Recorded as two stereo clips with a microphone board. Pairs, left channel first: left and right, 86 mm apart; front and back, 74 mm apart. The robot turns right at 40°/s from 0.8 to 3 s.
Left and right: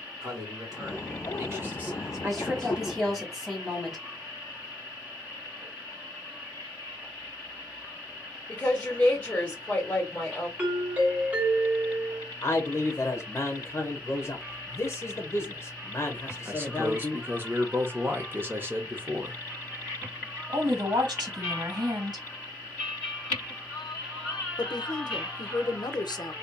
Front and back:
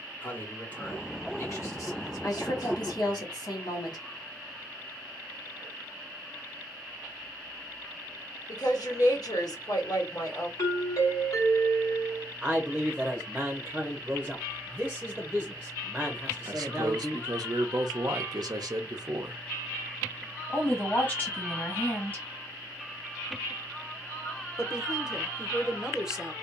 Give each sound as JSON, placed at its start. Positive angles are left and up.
{"t": 0.2, "sound": "a man speaking", "azimuth_deg": -65, "distance_m": 1.4}
{"t": 2.2, "sound": "a woman speaking", "azimuth_deg": -25, "distance_m": 1.5}
{"t": 8.5, "sound": "a woman speaking", "azimuth_deg": 20, "distance_m": 1.4}
{"t": 10.6, "sound": "a doorbell", "azimuth_deg": -25, "distance_m": 1.0}
{"t": 12.4, "sound": "a man speaking", "azimuth_deg": 120, "distance_m": 0.7}
{"t": 16.4, "sound": "a man speaking", "azimuth_deg": -155, "distance_m": 0.5}
{"t": 20.5, "sound": "a woman speaking", "azimuth_deg": -65, "distance_m": 1.5}
{"t": 24.6, "sound": "a woman speaking", "azimuth_deg": 100, "distance_m": 0.6}